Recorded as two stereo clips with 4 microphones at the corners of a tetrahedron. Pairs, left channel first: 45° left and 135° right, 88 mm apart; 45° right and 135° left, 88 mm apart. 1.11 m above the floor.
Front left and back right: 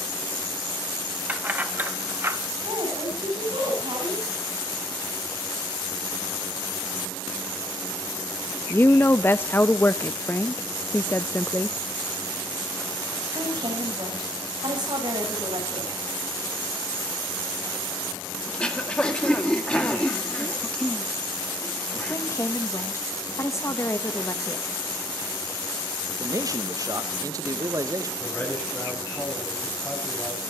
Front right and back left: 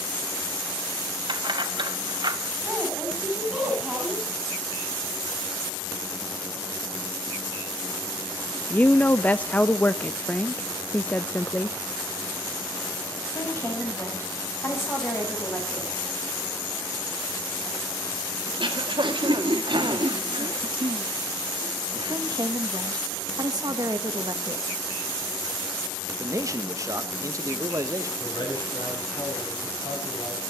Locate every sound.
1.3 s keys jangling: 155° left, 2 m; by 2.4 s 170° left, 0.9 m
2.6 s a woman speaking: 150° right, 5.5 m
8.7 s a woman speaking: 5° left, 0.5 m
13.2 s a woman speaking: 105° right, 7 m
18.5 s throat clearing: 120° left, 2 m
22.0 s a woman speaking: 100° left, 1.6 m
26.2 s a man speaking: straight behind, 1.2 m
28.2 s a man speaking: 20° right, 9 m